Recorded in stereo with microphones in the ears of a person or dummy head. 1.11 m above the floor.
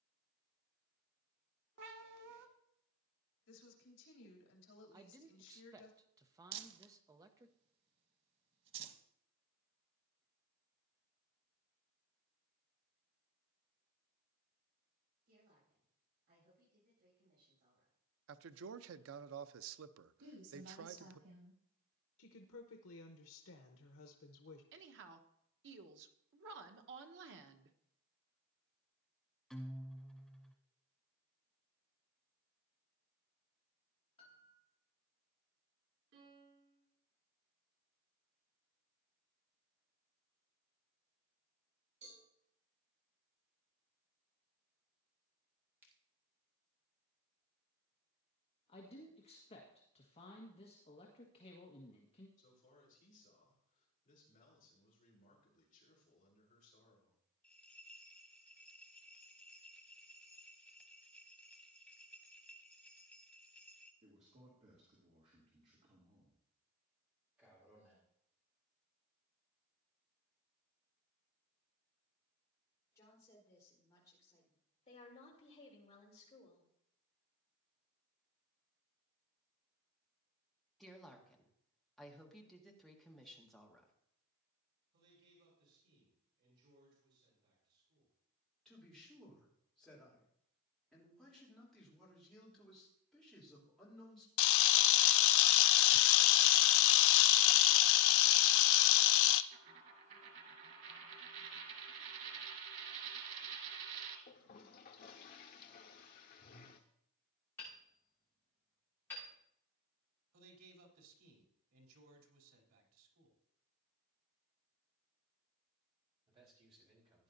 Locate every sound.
1.8 s a cat meowing: 60° right (ahead or behind), 1.1 m
3.5 s a woman speaking: 70° left (ahead or behind), 3 m
4.9 s a man speaking: 20° right (ahead or behind), 0.8 m
6.5 s crumpling: 35° right (ahead or behind), 0.9 m
15.3 s a woman speaking: 55° right (ahead or behind), 7 m
18.3 s a man speaking: 75° right (ahead or behind), 0.6 m
20.2 s a woman speaking: 75° right (ahead or behind), 8 m
22.2 s a woman speaking: 70° left (ahead or behind), 1.0 m
24.7 s a woman speaking: 65° right (ahead or behind), 1.1 m
29.5 s a guitar: centre (ahead or behind), 1.1 m
34.2 s a piano: 25° left (ahead or behind), 2 m
36.1 s a piano: 75° right (ahead or behind), 5.5 m
42.0 s a cowbell: 40° right (ahead or behind), 6.5 m
45.8 s a finger snap: 10° right (ahead or behind), 1.9 m
48.7 s a man speaking: 35° left (ahead or behind), 1.5 m
52.4 s a man speaking: 45° left (ahead or behind), 4 m
57.4 s a bell: 5° left (ahead or behind), 0.9 m
64.0 s a man speaking: 35° right (ahead or behind), 2.5 m
67.4 s a man speaking: 10° right (ahead or behind), 3 m
73.0 s a woman speaking: 15° left (ahead or behind), 4 m
74.9 s a woman speaking: 35° left (ahead or behind), 3.5 m
80.8 s a woman speaking: centre (ahead or behind), 1.5 m
84.9 s a man speaking: 60° right (ahead or behind), 4.5 m
88.7 s a man speaking: 5° left (ahead or behind), 3 m
94.4 s a camera shutter: 75° left (ahead or behind), 0.5 m
99.5 s a dropped coin: 40° right (ahead or behind), 1.6 m
104.3 s a toilet flushing: 40° left (ahead or behind), 0.9 m
107.6 s hammering: 15° left (ahead or behind), 6 m
110.3 s a man speaking: 80° right, 3 m
116.3 s a man speaking: 30° right (ahead or behind), 3.5 m